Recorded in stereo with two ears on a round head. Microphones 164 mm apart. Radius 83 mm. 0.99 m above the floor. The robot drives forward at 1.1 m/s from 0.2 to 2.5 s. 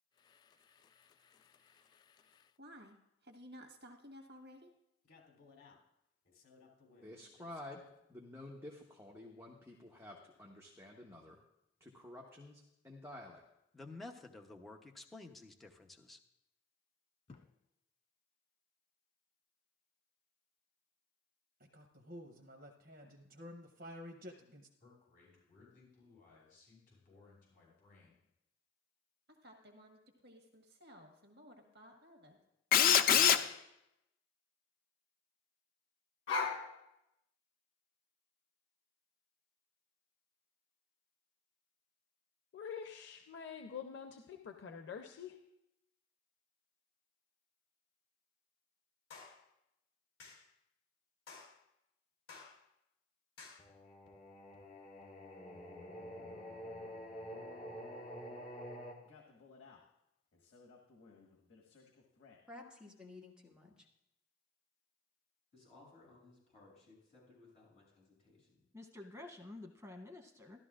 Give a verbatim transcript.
Why? Have you not stocked enough already? Got the bullet out and sewed up the wound. They ascribe the known difficulty one people have to understand another to corruptions and dialect. The method of the work explains these differences. I caught the hose in my left hand and turned the fiery jet against her. Her great, weirdly blue eyes seemed to bore into my brain. I thought they wanted to please themselves and mortify others. Where's my gold-mounted paper cutter, Darcy? Sewed up the wound with a bit of surgical thread. Perhaps he's been eating too much. This offer on his part she accepted without much hesitation. Mister Gresham, the Prime Minister,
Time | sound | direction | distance
2.6 | a woman speaking | 60° right (ahead or behind) | 1.5 m
5.0 | a man speaking | 75° left (ahead or behind) | 3 m
7.0 | a man speaking | 15° right (ahead or behind) | 0.9 m
13.7 | a man speaking | centre (ahead or behind) | 0.8 m
17.3 | a thud | 35° left (ahead or behind) | 1.2 m
21.6 | a man speaking | 55° right (ahead or behind) | 0.8 m
24.8 | a man speaking | 50° left (ahead or behind) | 6 m
29.3 | a woman speaking | 60° right (ahead or behind) | 1.5 m
32.7 | a drill | 50° left (ahead or behind) | 0.6 m
36.3 | a dog barking | 75° left (ahead or behind) | 3 m
42.5 | a woman speaking | 65° left (ahead or behind) | 0.6 m
49.1 | a clap | 75° left (ahead or behind) | 5 m
53.6 | singing | 45° left (ahead or behind) | 1.9 m
59.0 | a man speaking | 75° left (ahead or behind) | 1.4 m
62.5 | a woman speaking | 5° right (ahead or behind) | 1.7 m
65.5 | a man speaking | 40° left (ahead or behind) | 7.5 m
68.7 | a woman speaking | 10° right (ahead or behind) | 0.6 m